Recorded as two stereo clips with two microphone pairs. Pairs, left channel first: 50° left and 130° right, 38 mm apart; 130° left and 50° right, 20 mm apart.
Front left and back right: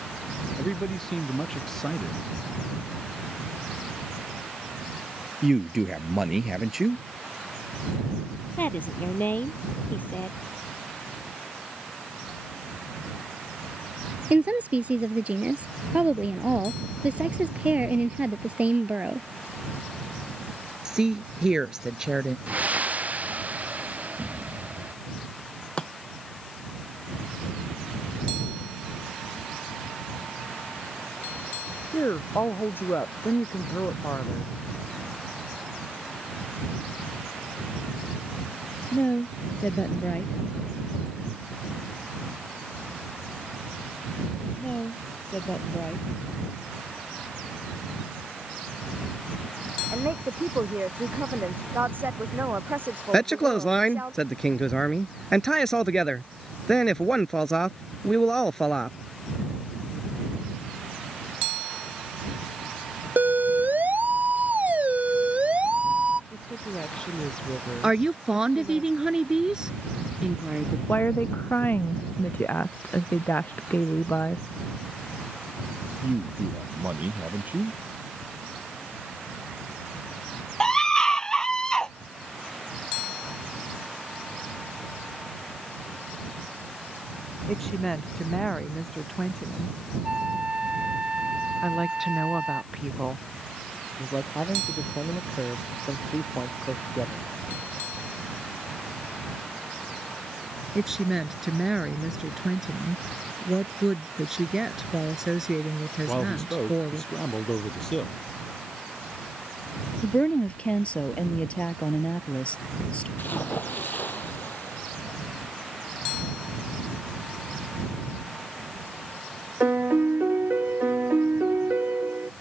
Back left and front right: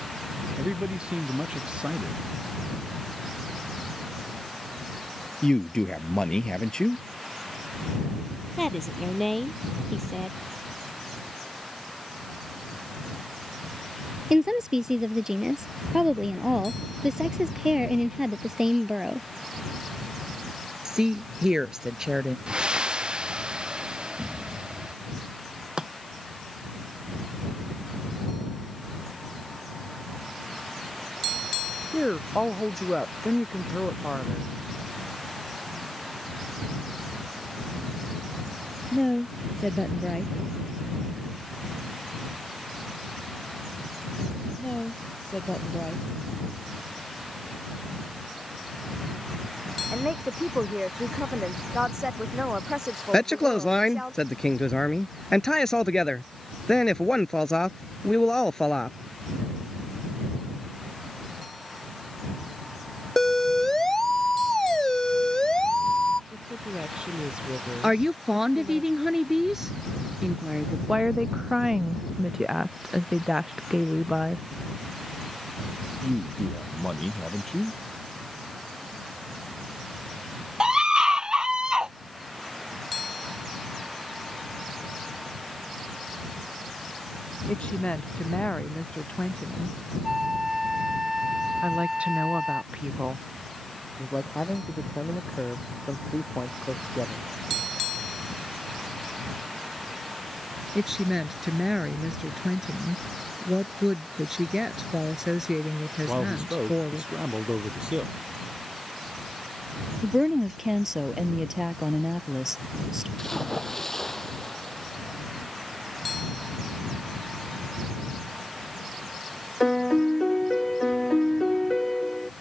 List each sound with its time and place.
0.6 s a man speaking: 30° right
5.4 s a man speaking: 150° left
8.6 s a woman speaking: 45° left
14.3 s a woman speaking: 105° right
20.9 s a woman speaking: 75° right
22.5 s breathing: 90° right
25.8 s chopping: 10° right
31.9 s a woman speaking: 55° left
38.9 s a woman speaking: 55° left
44.6 s a woman speaking: 105° left
49.9 s a woman speaking: 110° right
53.1 s a man speaking: 110° left
63.2 s a siren: 160° right; by 66.2 s 170° left
66.3 s a woman speaking: 20° right
67.8 s a woman speaking: 95° right
70.9 s a woman speaking: 15° left
76.0 s a man speaking: 160° right
80.6 s a scream: 20° right
87.5 s a woman speaking: 130° left
90.0 s a flute: 95° right
91.6 s a woman speaking: 55° right
94.0 s a man speaking: 125° left
100.8 s a woman speaking: 80° right
106.1 s a man speaking: 25° right
110.0 s a woman speaking: 10° left
113.2 s a splash: 60° left
119.6 s a piano: 160° right